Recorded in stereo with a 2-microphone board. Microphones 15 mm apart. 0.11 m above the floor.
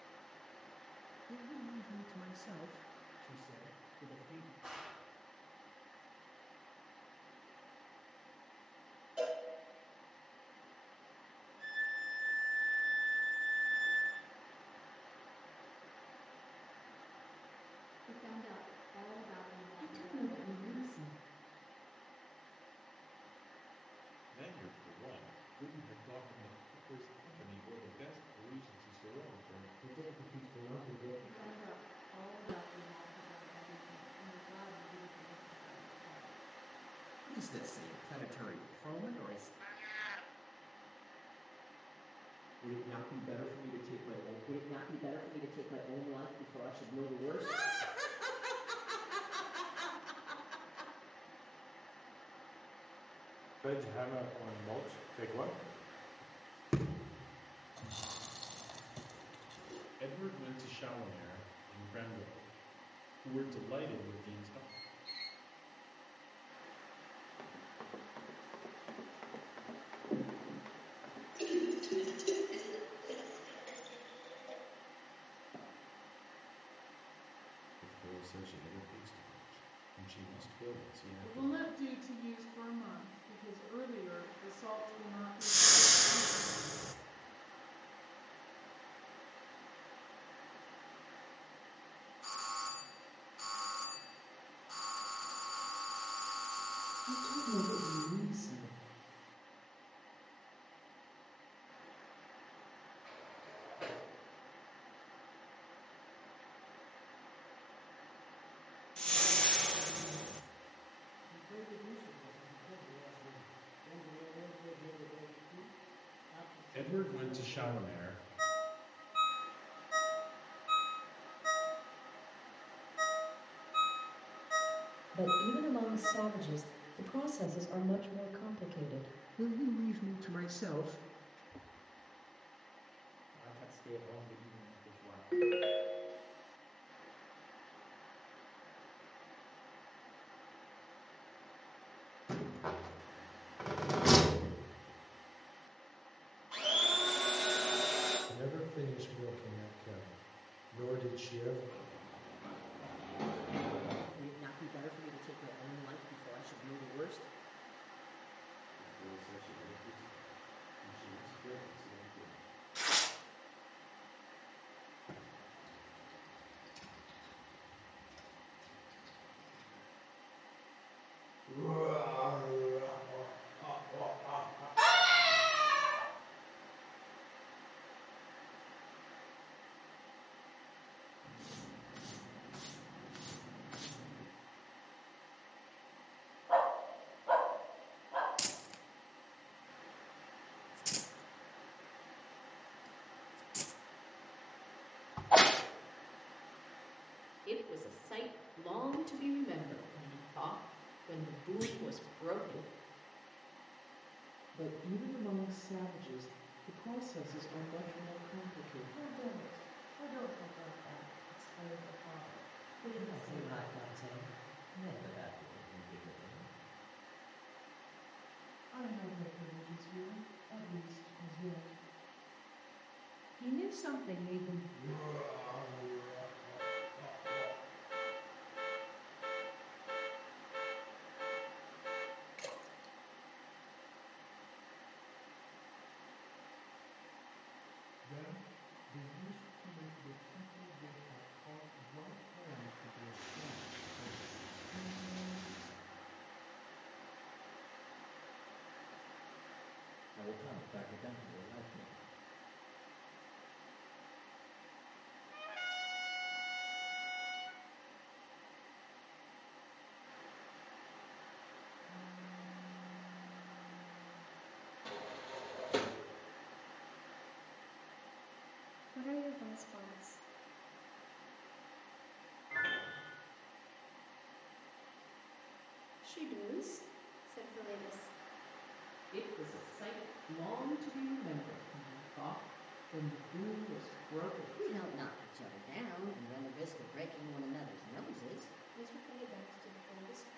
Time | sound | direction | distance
1.3 | a man speaking | 10° right (ahead or behind) | 1.2 m
4.6 | a gunshot | 70° right (ahead or behind) | 5.5 m
9.2 | a cowbell | 70° right (ahead or behind) | 4.5 m
11.6 | a violin | 65° right (ahead or behind) | 5 m
18.1 | a woman speaking | 50° right (ahead or behind) | 2.5 m
19.8 | a woman speaking | 45° right (ahead or behind) | 3 m
24.3 | a man speaking | 45° right (ahead or behind) | 2.5 m
29.8 | a man speaking | 10° right (ahead or behind) | 3 m
31.2 | a woman speaking | 45° right (ahead or behind) | 3 m
37.3 | a man speaking | 5° right (ahead or behind) | 1.5 m
39.6 | a cat meowing | 5° right (ahead or behind) | 0.9 m
42.6 | a man speaking | 55° right (ahead or behind) | 5.5 m
44.5 | a man speaking | 25° right (ahead or behind) | 2 m
47.4 | laughter | 35° right (ahead or behind) | 2.5 m
53.6 | hammering | centre (ahead or behind) | 1.9 m
57.8 | chewing | 60° left (ahead or behind) | 1.6 m
60.0 | a man speaking | 15° right (ahead or behind) | 2.5 m
64.7 | a squeak | 10° right (ahead or behind) | 0.9 m
67.4 | running footsteps | 75° right (ahead or behind) | 1.0 m
71.3 | a splash | 55° right (ahead or behind) | 3.5 m
77.8 | a man speaking | 10° right (ahead or behind) | 1.8 m
81.2 | a woman speaking | 30° right (ahead or behind) | 4 m
85.4 | a whoosh | 10° right (ahead or behind) | 0.7 m
92.2 | a doorbell | 35° right (ahead or behind) | 4 m
97.0 | a woman speaking | 45° right (ahead or behind) | 5 m
103.0 | a sliding door | 50° right (ahead or behind) | 5 m
109.0 | a whoosh | 70° left (ahead or behind) | 0.6 m
111.3 | a man speaking | 30° right (ahead or behind) | 3 m
116.7 | a man speaking | 45° right (ahead or behind) | 2 m
118.4 | a ringtone | 20° right (ahead or behind) | 0.7 m
125.1 | a woman speaking | 35° right (ahead or behind) | 2 m
129.4 | a man speaking | centre (ahead or behind) | 1.5 m
131.5 | knocking | 55° right (ahead or behind) | 2.5 m
133.3 | a man speaking | 45° right (ahead or behind) | 2.5 m
135.3 | a ringtone | 5° left (ahead or behind) | 0.7 m
142.3 | a rattle | centre (ahead or behind) | 0.9 m
146.5 | a blender | 85° right | 3.5 m
148.3 | a man speaking | 45° right (ahead or behind) | 2.5 m
151.7 | running footsteps | 70° right (ahead or behind) | 2.5 m
154.2 | a man speaking | 30° right (ahead or behind) | 1.6 m
158.8 | a man speaking | 40° right (ahead or behind) | 5 m
162.8 | tearing paper | 10° right (ahead or behind) | 0.9 m
165.1 | typing on a keyboard | 65° right (ahead or behind) | 3.5 m
171.5 | laughter | 45° right (ahead or behind) | 4.5 m
174.8 | a scream | 60° right (ahead or behind) | 4 m
181.2 | footsteps | 80° right | 3.5 m
186.5 | a dog barking | 55° right (ahead or behind) | 5 m
188.4 | crumpling | 35° left (ahead or behind) | 0.6 m
195.2 | a crack | 80° left | 0.7 m
197.5 | a woman speaking | 40° right (ahead or behind) | 2.5 m
201.6 | a clunk | 15° right (ahead or behind) | 0.9 m
204.5 | a woman speaking | 25° right (ahead or behind) | 2.5 m
208.9 | a woman speaking | 65° right (ahead or behind) | 4.5 m
212.9 | a man speaking | 25° right (ahead or behind) | 4 m
218.7 | a woman speaking | 15° right (ahead or behind) | 6 m
223.4 | a woman speaking | 60° right (ahead or behind) | 2 m
224.7 | laughter | 5° right (ahead or behind) | 5 m
226.6 | an alarm | 10° right (ahead or behind) | 1.3 m
232.4 | a splash | 20° left (ahead or behind) | 1.3 m
238.0 | a man speaking | 40° right (ahead or behind) | 3 m
243.1 | boiling | 30° right (ahead or behind) | 4.5 m
244.7 | a phone buzzing | 60° right (ahead or behind) | 4 m
250.2 | a man speaking | 60° right (ahead or behind) | 5 m
255.3 | a trumpet | 10° right (ahead or behind) | 1.0 m
261.9 | a pop | 60° right (ahead or behind) | 3 m
264.9 | a sliding door | 5° left (ahead or behind) | 1.1 m
268.9 | a woman speaking | 10° left (ahead or behind) | 1.6 m
272.5 | a piano | 50° right (ahead or behind) | 2.5 m
276.0 | a woman speaking | 5° left (ahead or behind) | 2 m
279.1 | a woman speaking | 45° right (ahead or behind) | 2.5 m
284.6 | a woman speaking | 50° right (ahead or behind) | 1.6 m
288.8 | a woman speaking | 60° right (ahead or behind) | 3.5 m